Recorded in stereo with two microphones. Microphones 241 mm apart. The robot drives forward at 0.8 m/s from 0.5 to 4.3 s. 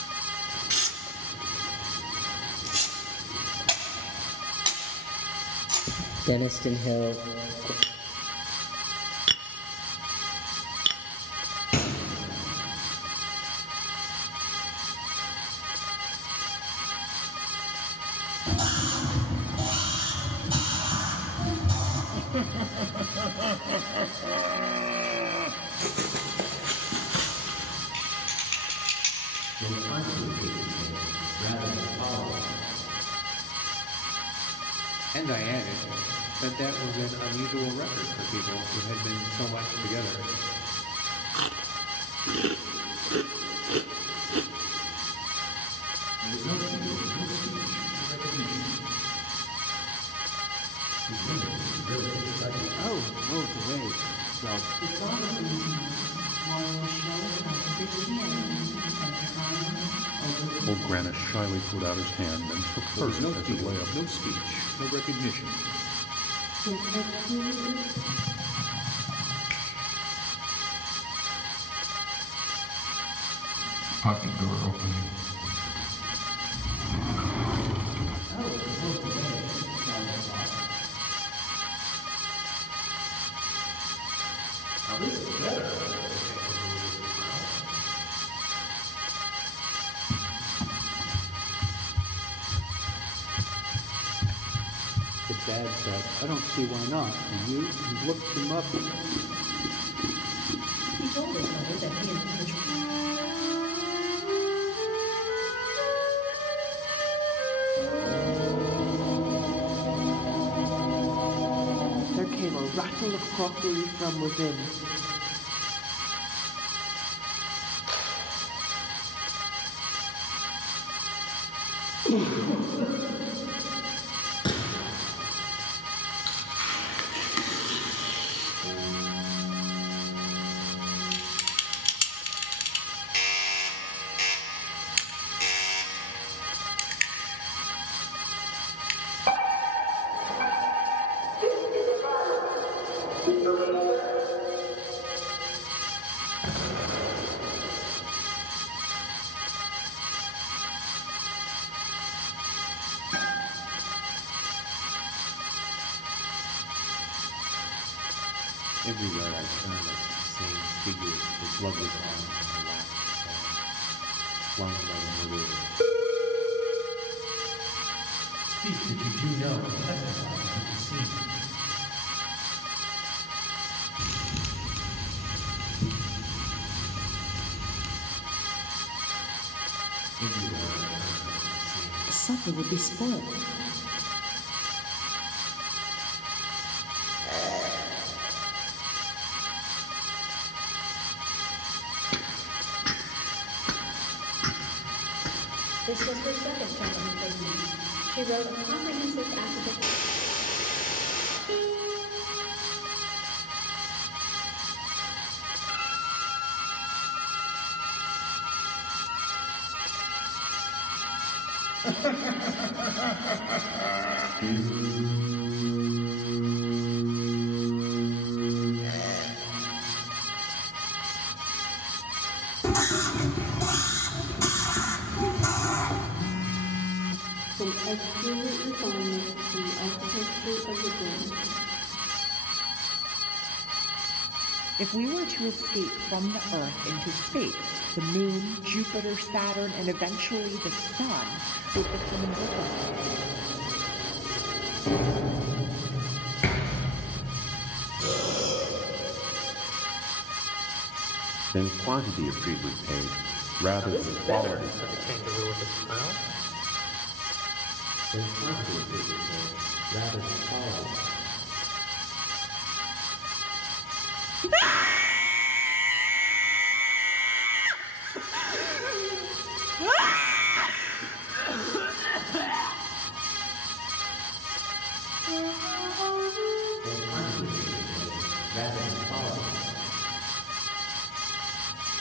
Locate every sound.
0.7 s tearing paper: 65° right (ahead or behind), 1.1 m; by 6.9 s 20° right (ahead or behind), 3.5 m
5.9 s footsteps: 5° left (ahead or behind), 1.0 m; by 7.7 s 20° left (ahead or behind), 1.6 m
7.8 s tapping: 55° right (ahead or behind), 0.5 m
11.7 s a gunshot: 40° left (ahead or behind), 2.5 m
18.5 s a scream: 20° right (ahead or behind), 4.5 m
22.1 s laughter: 25° right (ahead or behind), 0.8 m
25.8 s running footsteps: 40° right (ahead or behind), 1.7 m; by 27.8 s 70° right (ahead or behind), 2.5 m
27.9 s typing on a keyboard: 55° right (ahead or behind), 5 m
29.6 s a man speaking: 60° right (ahead or behind), 6.5 m
35.1 s a man speaking: 40° left (ahead or behind), 1.3 m
41.3 s chewing: 65° right (ahead or behind), 0.6 m
46.2 s a man speaking: 50° left (ahead or behind), 4 m
51.1 s a man speaking: 70° right (ahead or behind), 3.5 m
52.8 s a man speaking: 15° left (ahead or behind), 1.0 m
54.8 s a woman speaking: 30° left (ahead or behind), 4 m
60.7 s a man speaking: 10° left (ahead or behind), 0.7 m
63.0 s a man speaking: 45° left (ahead or behind), 1.0 m
66.7 s a woman speaking: 5° left (ahead or behind), 6 m
68.0 s typing on a keyboard: 5° left (ahead or behind), 1.8 m
69.5 s a finger snap: 55° left (ahead or behind), 1.3 m
73.6 s a sliding door: 5° right (ahead or behind), 0.9 m
78.3 s a man speaking: 15° left (ahead or behind), 4.5 m
84.9 s a man speaking: 5° right (ahead or behind), 5.5 m
90.1 s a cupboard door: centre (ahead or behind), 1.1 m
95.3 s a man speaking: 25° right (ahead or behind), 1.0 m
98.7 s tapping: 20° right (ahead or behind), 1.7 m
101.0 s a woman speaking: 40° left (ahead or behind), 2.5 m
102.6 s a flute: 30° left (ahead or behind), 3 m
107.8 s singing: 25° left (ahead or behind), 1.6 m
112.2 s a woman speaking: centre (ahead or behind), 0.9 m
117.9 s a camera shutter: 45° right (ahead or behind), 7 m
122.0 s a giggle: 30° left (ahead or behind), 8 m
124.5 s a gunshot: 20° left (ahead or behind), 3 m
126.3 s tearing paper: 75° left (ahead or behind), 2.5 m
128.6 s a piano: 55° right (ahead or behind), 3.5 m
131.1 s typing on a keyboard: 80° left, 1.1 m
133.1 s a doorbell: 40° left (ahead or behind), 2.5 m
135.0 s a crack: 40° right (ahead or behind), 1.5 m
139.3 s a fire alarm: 35° right (ahead or behind), 4 m
143.3 s a ringtone: 45° right (ahead or behind), 3.5 m
146.4 s an explosion: 60° right (ahead or behind), 1.4 m
153.1 s a guitar: 50° right (ahead or behind), 5.5 m
158.8 s a man speaking: 35° right (ahead or behind), 1.0 m
165.8 s a phone ringing: 45° right (ahead or behind), 1.1 m
168.5 s a man speaking: 40° right (ahead or behind), 3.5 m
174.0 s a thud: 30° left (ahead or behind), 1.7 m
180.2 s a man speaking: 30° left (ahead or behind), 4.5 m
182.1 s a woman speaking: 20° left (ahead or behind), 1.0 m
187.2 s a squeak: centre (ahead or behind), 4.5 m
192.1 s footsteps: 50° right (ahead or behind), 1.2 m; by 196.9 s 60° right (ahead or behind), 3.5 m
195.9 s a woman speaking: 30° right (ahead or behind), 2 m
199.8 s a hiss: 35° left (ahead or behind), 1.4 m
201.5 s a piano: 70° right (ahead or behind), 4 m
205.7 s a violin: 80° left, 2.5 m
211.8 s laughter: 15° left (ahead or behind), 2.5 m
214.4 s singing: 10° right (ahead or behind), 9.5 m
218.8 s a squeak: 70° left (ahead or behind), 0.7 m
222.6 s a scream: 10° left (ahead or behind), 1.6 m
226.2 s a phone buzzing: 45° left (ahead or behind), 0.5 m
227.6 s a woman speaking: 15° left (ahead or behind), 1.5 m
232.2 s an alarm clock: 30° left (ahead or behind), 10 m
234.8 s a woman speaking: 35° right (ahead or behind), 0.6 m
241.7 s a door slam: 10° left (ahead or behind), 7.5 m
248.0 s breathing: 35° right (ahead or behind), 6.5 m
251.5 s a man speaking: 10° right (ahead or behind), 0.8 m
253.8 s a man speaking: 5° left (ahead or behind), 1.6 m
258.1 s a man speaking: 45° right (ahead or behind), 1.6 m
264.4 s a scream: 10° right (ahead or behind), 1.0 m
271.3 s a cough: 10° left (ahead or behind), 0.7 m
275.3 s a flute: 25° right (ahead or behind), 1.6 m
276.8 s a man speaking: 5° left (ahead or behind), 8.5 m